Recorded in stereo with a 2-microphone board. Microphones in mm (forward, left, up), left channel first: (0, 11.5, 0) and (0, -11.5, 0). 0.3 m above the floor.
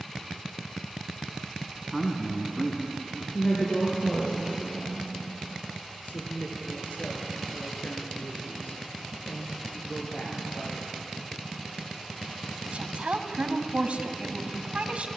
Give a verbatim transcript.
I'm hungry. May the door close. Submit yourself to alternativity and go back by. So tell Colonel Forster it will be quite a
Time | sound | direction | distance
1.8 | a man speaking | 5° right (ahead or behind) | 2.5 m
3.3 | a woman speaking | 35° left (ahead or behind) | 6 m
6.0 | a woman speaking | 80° left | 5.5 m
12.7 | a woman speaking | 55° right (ahead or behind) | 2 m